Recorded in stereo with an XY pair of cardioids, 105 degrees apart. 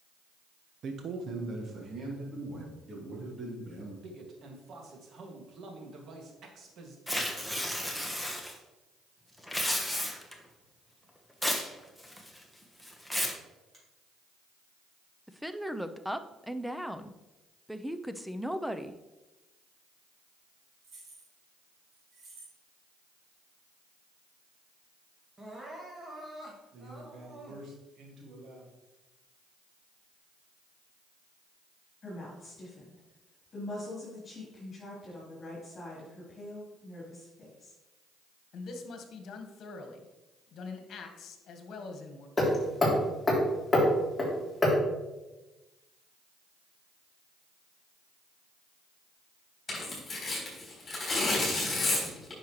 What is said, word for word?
They told him that if the hand had been wet, it would have been bent. Spigot and faucet's home plumbing device expos... The fiddler looked up and down, but he could see nobody. The young man burst into a laugh. Her mouth stiffened. The muscles of the cheek contracted on the right side of her pale, nervous face. And this must be done thoroughly, done in acts as well as in words.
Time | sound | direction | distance
0.8 | a man speaking | 60° right | 0.8 m
4.0 | a man speaking | 60° right | 2 m
7.1 | tearing paper | straight ahead | 1.3 m
13.7 | a finger snap | 20° right | 4 m
15.3 | a woman speaking | straight ahead | 0.6 m
20.8 | keys jangling | 60° right | 4 m
25.4 | crying | 20° right | 2.5 m
26.7 | a man speaking | 70° right | 2 m
32.0 | a woman speaking | 35° left | 4 m
38.5 | a man speaking | 65° left | 1.5 m
42.4 | hammering | 15° left | 3.5 m
49.7 | tearing paper | 35° left | 4.5 m